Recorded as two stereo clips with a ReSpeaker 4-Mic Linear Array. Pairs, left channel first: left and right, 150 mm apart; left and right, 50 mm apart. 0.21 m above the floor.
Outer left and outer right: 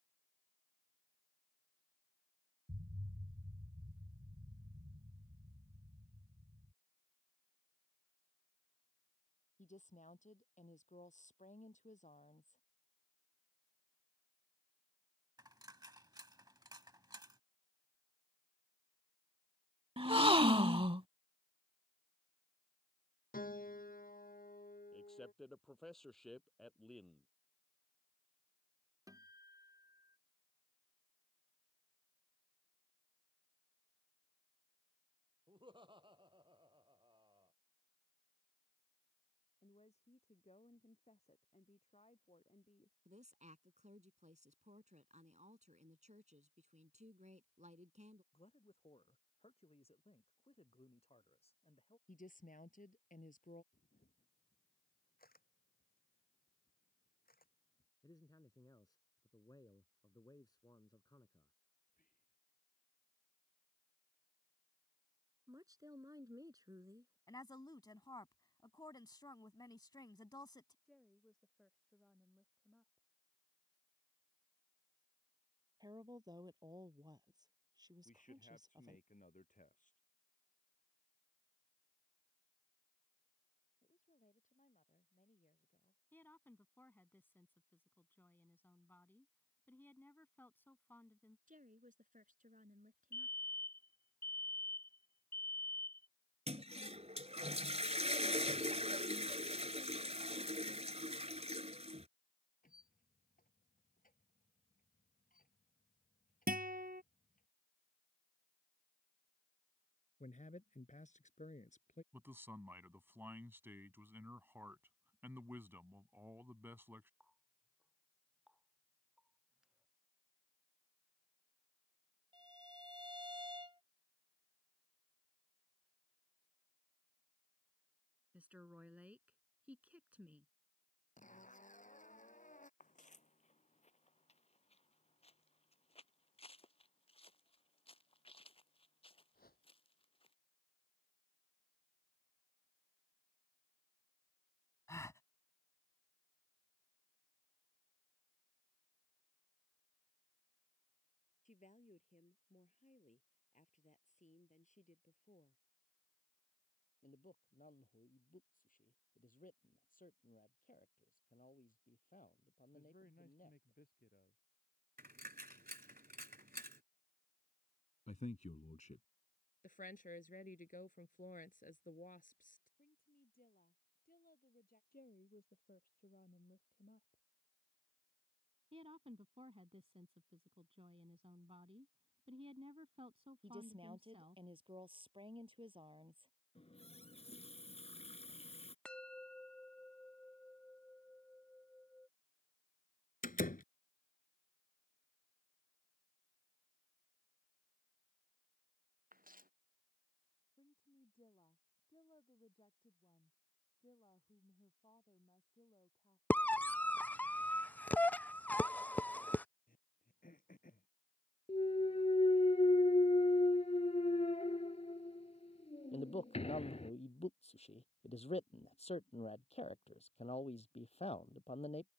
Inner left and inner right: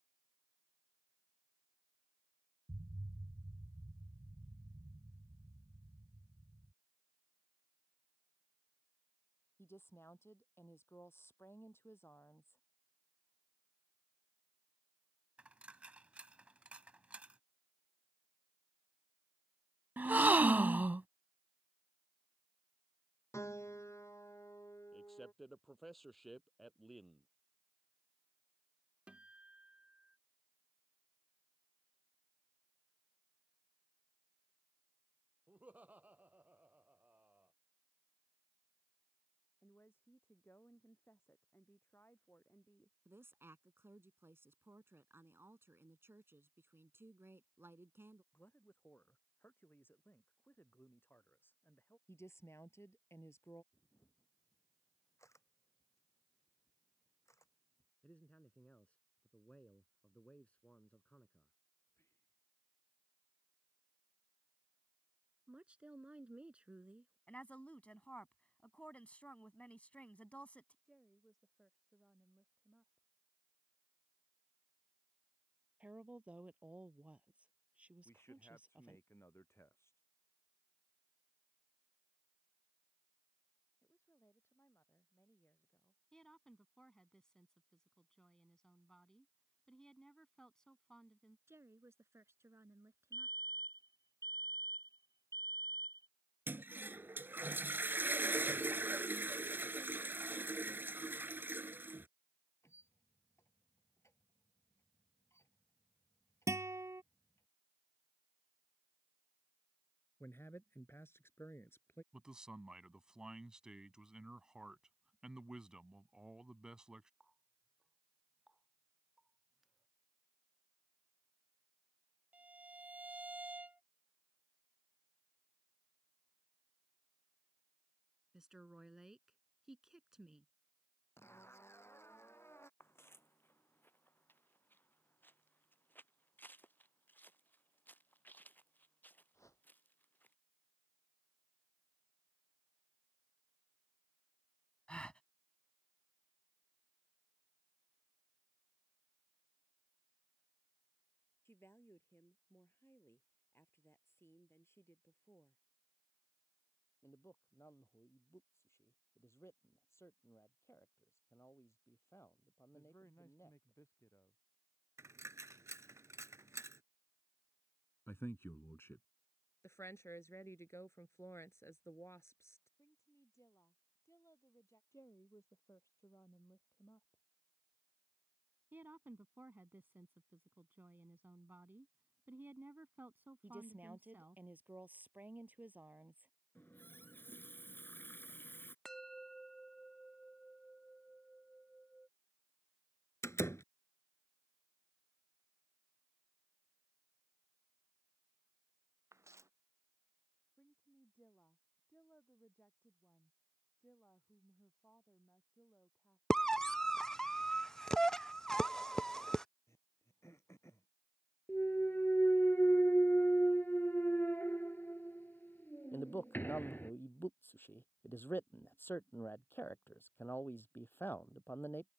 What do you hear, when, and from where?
2.7 s an explosion: 55° right (ahead or behind)
9.6 s a woman speaking: 50° left (ahead or behind)
15.4 s a dropped coin: 25° right (ahead or behind)
20.0 s a gasp: 35° right (ahead or behind)
23.3 s a piano: 70° left (ahead or behind)
24.9 s a man speaking: 5° left (ahead or behind)
29.1 s a guitar: 20° right (ahead or behind)
35.5 s laughter: 30° right (ahead or behind)
39.6 s a woman speaking: 45° left (ahead or behind)
43.0 s a woman speaking: 50° right (ahead or behind)
48.3 s a man speaking: 40° left (ahead or behind)
52.1 s a woman speaking: 60° left (ahead or behind)
53.7 s a camera shutter: 75° left (ahead or behind)
58.0 s a man speaking: 25° left (ahead or behind)
61.9 s whispering: 60° left (ahead or behind)
65.5 s a woman speaking: 25° right (ahead or behind)
67.3 s a woman speaking: 25° left (ahead or behind)
70.8 s a woman speaking: 5° left (ahead or behind)
75.8 s a woman speaking: 25° right (ahead or behind)
78.0 s a man speaking: 55° left (ahead or behind)
83.8 s a woman speaking: 55° left (ahead or behind)
86.1 s a woman speaking: 15° left (ahead or behind)
91.5 s a woman speaking: 60° right (ahead or behind)
93.1 s a fire alarm: 80° left
96.5 s a toilet flushing: 45° right (ahead or behind)
102.6 s a squeak: 65° left (ahead or behind)
106.5 s a guitar: 75° right (ahead or behind)
110.2 s a man speaking: 55° left (ahead or behind)
112.1 s a man speaking: 15° right (ahead or behind)
117.2 s a running tap: 5° right (ahead or behind)
122.3 s a violin: 30° right (ahead or behind)
128.3 s a woman speaking: 10° right (ahead or behind)
131.2 s a zipper: 55° left (ahead or behind)
132.8 s footsteps: 55° left (ahead or behind); by 140.3 s 35° left (ahead or behind)
139.3 s a whoosh: 80° left
144.9 s a gasp: 20° left (ahead or behind)
151.4 s a woman speaking: 55° left (ahead or behind)
157.0 s a man speaking: 60° left (ahead or behind)
162.7 s a man speaking: 75° left (ahead or behind)
165.0 s a dropped coin: 75° right (ahead or behind)
168.1 s a man speaking: 50° left (ahead or behind)
169.6 s a woman speaking: 60° left (ahead or behind)
172.8 s a woman speaking: 75° left (ahead or behind)
174.9 s a woman speaking: 75° left (ahead or behind)
178.7 s a woman speaking: 40° right (ahead or behind)
183.4 s a woman speaking: 35° right (ahead or behind)
186.6 s a running tap: 45° left (ahead or behind)
188.8 s a bell: 5° left (ahead or behind)
193.2 s a door slam: 65° left (ahead or behind)
199.1 s footsteps: 65° right (ahead or behind)
200.6 s a woman speaking: 35° left (ahead or behind)
206.3 s a scream: 10° left (ahead or behind)
209.7 s throat clearing: 65° left (ahead or behind)
211.5 s a clunk: 45° left (ahead or behind)
215.9 s a man speaking: 45° left (ahead or behind)